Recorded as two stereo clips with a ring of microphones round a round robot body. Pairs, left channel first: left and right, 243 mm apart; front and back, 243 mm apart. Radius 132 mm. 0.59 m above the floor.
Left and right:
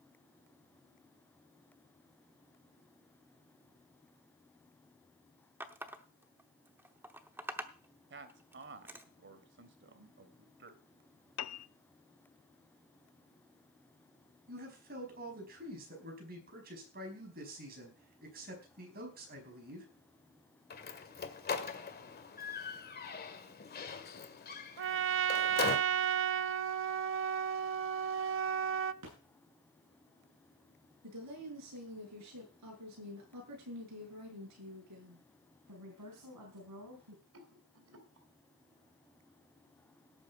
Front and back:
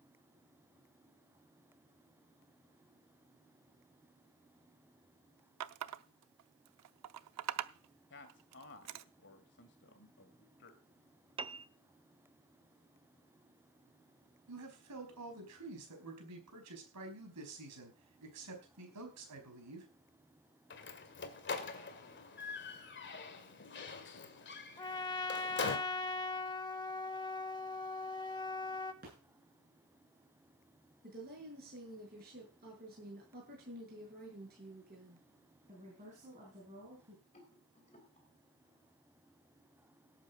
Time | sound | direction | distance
5.6 | a running tap | 170° right | 0.7 m
8.1 | a man speaking | 50° right | 2.5 m
11.4 | a piano | 110° left | 0.5 m
14.5 | a man speaking | 150° right | 4.5 m
20.7 | a door slam | 40° left | 2 m
24.8 | a trumpet | 70° right | 0.5 m
29.0 | a splash | 120° right | 10 m
31.0 | a woman speaking | 120° right | 8.5 m
35.7 | a woman speaking | 115° right | 5 m
37.3 | a rattle | 65° right | 3 m